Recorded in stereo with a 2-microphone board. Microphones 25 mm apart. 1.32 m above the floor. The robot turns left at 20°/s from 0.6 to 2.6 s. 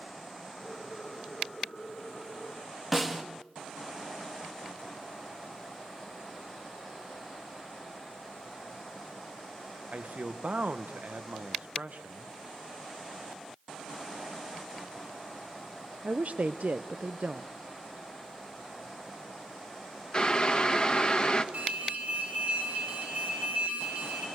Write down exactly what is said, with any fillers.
I feel bound to add my expression. I wish they did, but they don't.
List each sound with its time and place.
2.9 s a snare drum: 5° right (ahead or behind), 2.5 m
9.9 s a man speaking: 75° right (ahead or behind), 1.2 m
16.0 s a woman speaking: 70° right (ahead or behind), 0.5 m
20.1 s boiling: 35° left (ahead or behind), 1.2 m
21.5 s an alarm: 60° right (ahead or behind), 6.5 m